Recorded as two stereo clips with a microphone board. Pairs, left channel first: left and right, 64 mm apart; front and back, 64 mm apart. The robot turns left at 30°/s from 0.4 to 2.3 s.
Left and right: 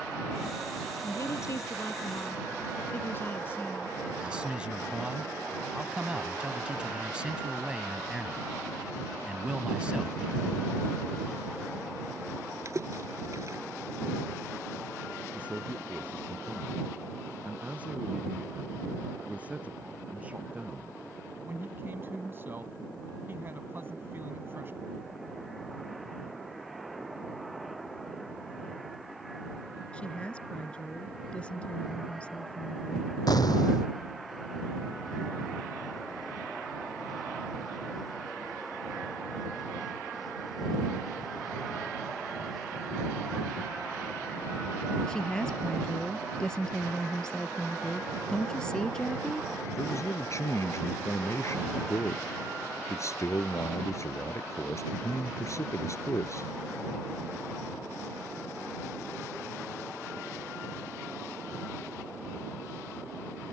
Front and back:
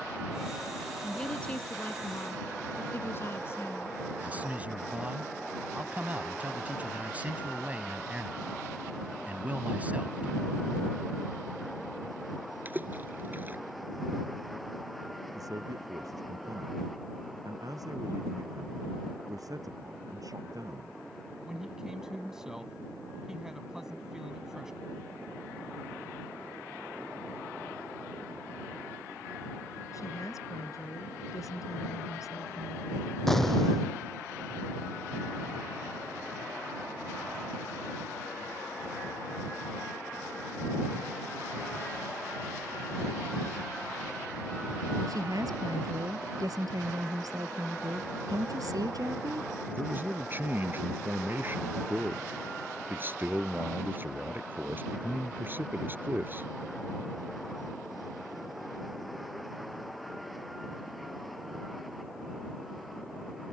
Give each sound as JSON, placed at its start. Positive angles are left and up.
{"t": 1.0, "sound": "a woman speaking", "azimuth_deg": 80}
{"t": 4.2, "sound": "a man speaking", "azimuth_deg": -150}
{"t": 12.7, "sound": "a splash", "azimuth_deg": -125}
{"t": 15.3, "sound": "a man speaking", "azimuth_deg": -160}
{"t": 21.4, "sound": "a man speaking", "azimuth_deg": -105}
{"t": 29.9, "sound": "a woman speaking", "azimuth_deg": 20}
{"t": 33.3, "sound": "an explosion", "azimuth_deg": 85}
{"t": 45.1, "sound": "a woman speaking", "azimuth_deg": 170}
{"t": 49.7, "sound": "a man speaking", "azimuth_deg": 125}